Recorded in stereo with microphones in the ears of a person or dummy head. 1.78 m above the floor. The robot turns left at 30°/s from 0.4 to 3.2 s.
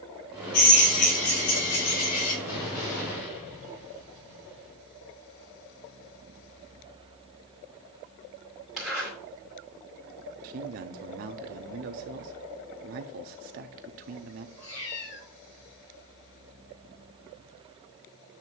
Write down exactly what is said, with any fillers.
Machine guns were mounted on windowsills, rifles stacked between the nets.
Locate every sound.
0.5 s a drill: 135° left, 3 m; by 2.4 s 80° left, 3 m
2.5 s an explosion: 75° left (ahead or behind), 3 m; by 4.8 s 65° left (ahead or behind), 3 m
8.8 s a zipper: centre (ahead or behind), 2.5 m
10.4 s a man speaking: 45° right (ahead or behind), 0.6 m
14.6 s a cat meowing: 40° left (ahead or behind), 2.5 m